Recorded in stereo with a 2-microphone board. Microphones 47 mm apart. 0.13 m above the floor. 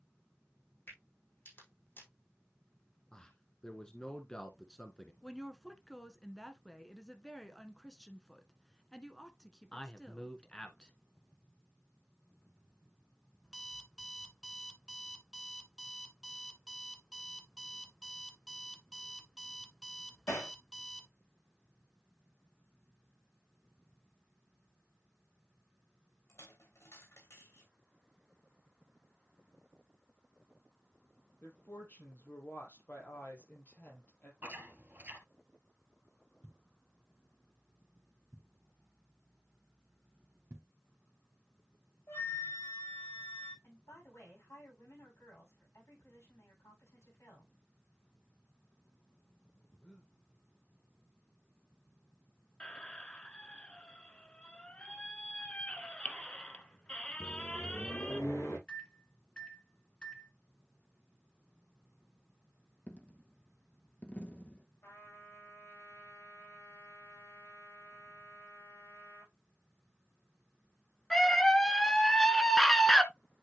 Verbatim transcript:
Ah, there was no doubt that something... When your foot goes in that way, it is a very unchristian foot, and you ought to keep it I still. I have moved out. Their fortunes were watched by eyes intent at the... And by the way, hire women or girls for every position they are competent to fill. Mm.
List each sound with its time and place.
0.9 s a crack: 50° left (ahead or behind), 5.5 m
3.1 s a man speaking: 15° left (ahead or behind), 1.1 m
5.2 s a woman speaking: 15° left (ahead or behind), 1.1 m
9.7 s a man speaking: 25° left (ahead or behind), 1.2 m
13.4 s an alarm clock: 5° left (ahead or behind), 0.8 m
20.3 s hammering: 75° left (ahead or behind), 3.5 m
26.3 s a dropped coin: 80° left, 3 m
31.4 s a woman speaking: 45° left (ahead or behind), 3.5 m
34.4 s chewing: 45° right (ahead or behind), 1.9 m
36.4 s a thud: 60° right (ahead or behind), 3 m
42.1 s a flute: 55° left (ahead or behind), 7.5 m
43.6 s a woman speaking: 75° left (ahead or behind), 8 m
49.7 s breathing: 15° left (ahead or behind), 3 m
52.6 s a squeak: 30° left (ahead or behind), 0.9 m
57.2 s a microwave: 80° left, 6 m
58.7 s a microwave: 20° left (ahead or behind), 1.2 m
62.9 s a dropped coin: 25° left (ahead or behind), 0.9 m
64.8 s a trumpet: 75° left (ahead or behind), 6 m
71.1 s a scream: 15° left (ahead or behind), 1.2 m